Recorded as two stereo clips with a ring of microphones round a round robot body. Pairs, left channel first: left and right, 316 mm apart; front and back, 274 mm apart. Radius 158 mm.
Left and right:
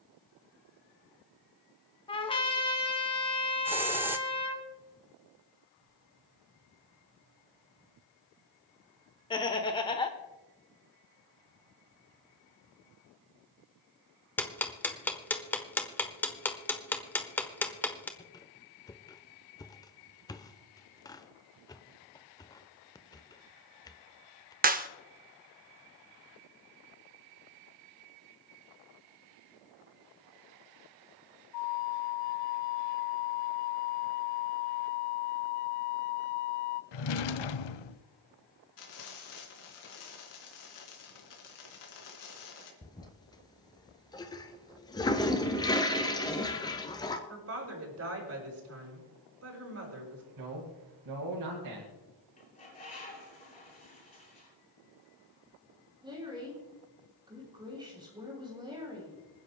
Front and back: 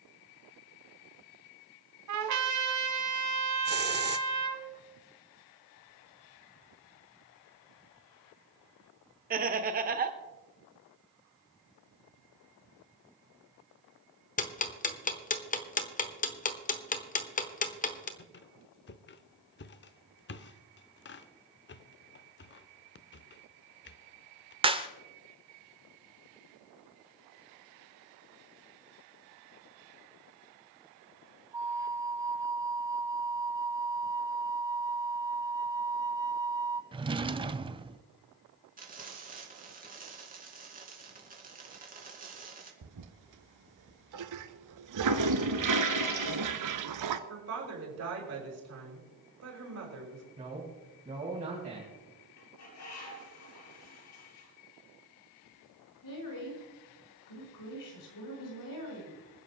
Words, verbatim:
Her father had died by this time, but her mother was... No, no, not then. Larry? Good gracious, where is Larry?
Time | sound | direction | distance
2.1 | a trumpet | 165° left | 1.8 m
3.6 | a hiss | 170° right | 0.6 m
9.3 | laughter | 155° left | 1.0 m
14.4 | ticking | 10° left | 1.1 m
18.2 | a squeak | 15° left | 0.7 m
24.6 | a clap | 125° right | 0.6 m
31.5 | a flute | 105° left | 0.8 m
36.9 | a drawer | 105° left | 0.7 m
38.8 | frying | 120° left | 3.5 m
42.8 | a toilet flushing | 170° left | 1.1 m
47.3 | a woman speaking | 135° right | 5.5 m
50.4 | a man speaking | 110° right | 3 m
52.4 | a bird | 20° left | 8 m
56.0 | a woman speaking | 15° right | 5.5 m